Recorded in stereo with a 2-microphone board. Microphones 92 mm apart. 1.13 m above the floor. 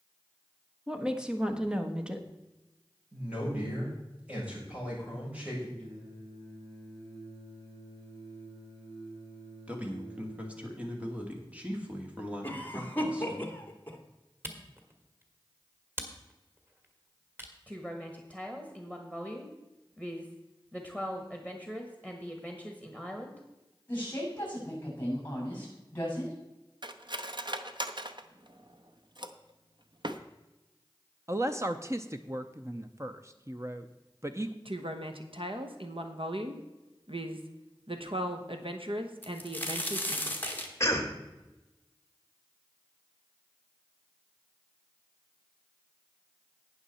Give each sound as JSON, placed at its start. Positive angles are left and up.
{"t": 0.9, "sound": "a woman speaking", "side_deg": -10, "distance_m": 1.2}
{"t": 3.1, "sound": "a man speaking", "side_deg": -15, "distance_m": 6.0}
{"t": 5.8, "sound": "singing", "side_deg": -65, "distance_m": 6.0}
{"t": 9.7, "sound": "a man speaking", "side_deg": -15, "distance_m": 2.5}
{"t": 12.4, "sound": "a cough", "side_deg": 20, "distance_m": 2.0}
{"t": 14.4, "sound": "a camera shutter", "side_deg": -25, "distance_m": 1.5}
{"t": 17.7, "sound": "a woman speaking", "side_deg": -15, "distance_m": 1.4}
{"t": 23.9, "sound": "a woman speaking", "side_deg": 25, "distance_m": 6.0}
{"t": 26.8, "sound": "cutlery clinking", "side_deg": -55, "distance_m": 0.7}
{"t": 31.3, "sound": "a woman speaking", "side_deg": -30, "distance_m": 0.6}
{"t": 34.6, "sound": "a woman speaking", "side_deg": -75, "distance_m": 1.0}
{"t": 39.2, "sound": "a crack", "side_deg": 20, "distance_m": 1.7}
{"t": 40.8, "sound": "a cough", "side_deg": 35, "distance_m": 1.7}